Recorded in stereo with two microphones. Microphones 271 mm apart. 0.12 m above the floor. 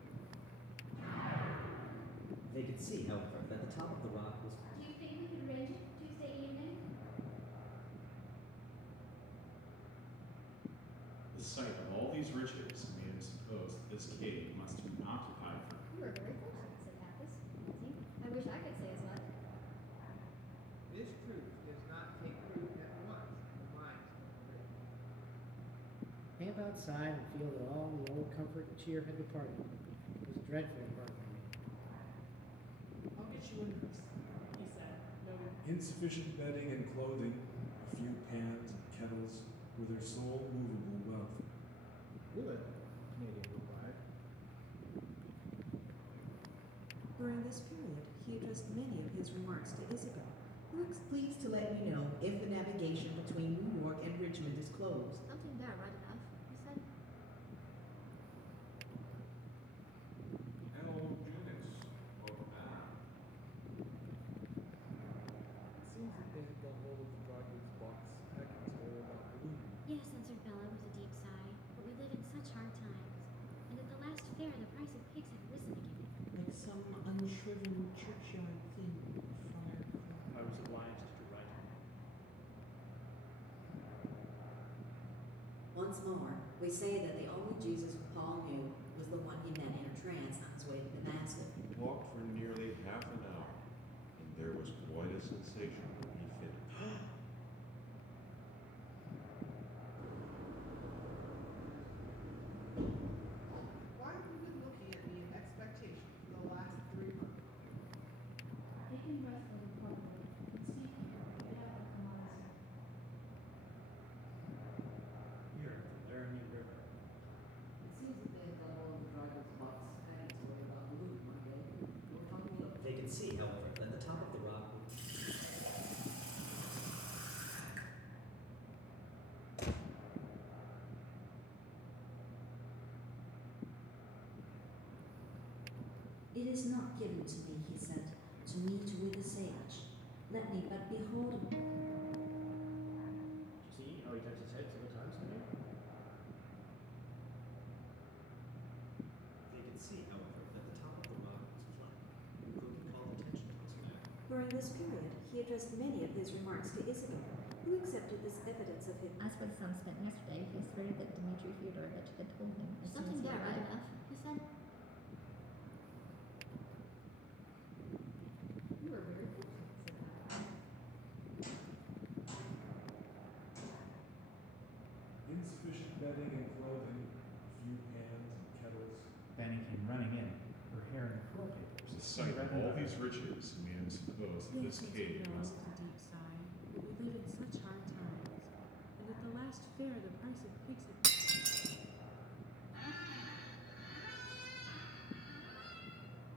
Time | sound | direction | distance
0.9 | a whoosh | 70° left (ahead or behind) | 4.5 m
2.5 | a man speaking | 45° left (ahead or behind) | 3 m
4.7 | a woman speaking | 50° left (ahead or behind) | 4 m
11.3 | a man speaking | 60° left (ahead or behind) | 3 m
15.9 | a woman speaking | 15° left (ahead or behind) | 3.5 m
20.9 | a man speaking | 20° right (ahead or behind) | 1.9 m
26.4 | a man speaking | 5° right (ahead or behind) | 1.5 m
33.2 | a woman speaking | 15° right (ahead or behind) | 3 m
35.6 | a man speaking | 60° left (ahead or behind) | 2.5 m
42.3 | a man speaking | 25° right (ahead or behind) | 1.8 m
47.2 | a woman speaking | 15° right (ahead or behind) | 1.2 m
51.1 | a woman speaking | 55° right (ahead or behind) | 2 m
55.3 | a woman speaking | 10° right (ahead or behind) | 1.1 m
60.7 | a man speaking | 75° left (ahead or behind) | 4.5 m
65.8 | a man speaking | 10° right (ahead or behind) | 1.9 m
69.9 | a woman speaking | 5° left (ahead or behind) | 1.4 m
76.3 | a woman speaking | 50° left (ahead or behind) | 2.5 m
80.3 | a man speaking | 45° left (ahead or behind) | 2.5 m
85.7 | a woman speaking | 40° right (ahead or behind) | 3 m
91.6 | a man speaking | 25° left (ahead or behind) | 2 m
96.7 | a gasp | 55° left (ahead or behind) | 3.5 m
100.0 | a door slam | 20° right (ahead or behind) | 4.5 m
104.0 | a woman speaking | 30° left (ahead or behind) | 4 m
108.9 | a woman speaking | 50° left (ahead or behind) | 3 m
115.5 | a man speaking | 40° right (ahead or behind) | 2 m
117.8 | a man speaking | 70° left (ahead or behind) | 5 m
122.8 | a man speaking | 65° right (ahead or behind) | 3.5 m
124.9 | a running tap | 55° right (ahead or behind) | 1.7 m
129.6 | a gunshot | 40° left (ahead or behind) | 0.7 m
136.3 | a woman speaking | 35° right (ahead or behind) | 3.5 m
141.5 | a guitar | 65° right (ahead or behind) | 0.6 m
143.6 | a man speaking | 15° right (ahead or behind) | 1.7 m
149.4 | a man speaking | 60° right (ahead or behind) | 2.5 m
154.3 | a woman speaking | 75° left (ahead or behind) | 4.5 m
159.2 | a woman speaking | 20° right (ahead or behind) | 1.4 m
162.8 | a woman speaking | 20° left (ahead or behind) | 1.6 m
168.8 | a woman speaking | 20° left (ahead or behind) | 1.5 m
170.3 | footsteps | 65° left (ahead or behind) | 1.2 m
175.2 | a man speaking | 65° left (ahead or behind) | 3.5 m
179.4 | a man speaking | 15° left (ahead or behind) | 2.5 m
181.9 | a man speaking | 40° left (ahead or behind) | 2 m
184.5 | a woman speaking | 15° right (ahead or behind) | 1.1 m
191.0 | breaking glass | 75° right (ahead or behind) | 0.6 m
192.7 | a squeak | 65° left (ahead or behind) | 2 m